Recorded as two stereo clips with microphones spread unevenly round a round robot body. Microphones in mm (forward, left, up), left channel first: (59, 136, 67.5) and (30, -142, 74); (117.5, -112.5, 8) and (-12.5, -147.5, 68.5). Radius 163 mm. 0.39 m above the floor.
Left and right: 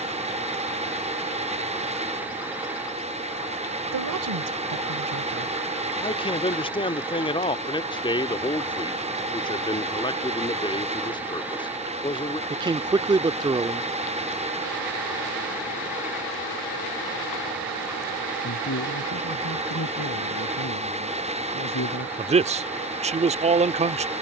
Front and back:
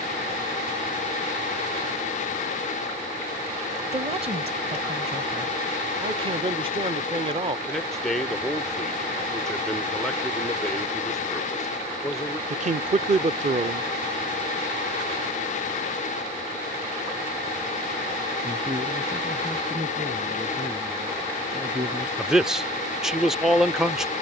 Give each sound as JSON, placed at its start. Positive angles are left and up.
{"t": 3.9, "sound": "a woman speaking", "azimuth_deg": -110}
{"t": 6.0, "sound": "a man speaking", "azimuth_deg": 135}
{"t": 7.7, "sound": "a man speaking", "azimuth_deg": 30}
{"t": 12.5, "sound": "a man speaking", "azimuth_deg": -155}
{"t": 18.4, "sound": "a man speaking", "azimuth_deg": 135}
{"t": 22.2, "sound": "a man speaking", "azimuth_deg": -40}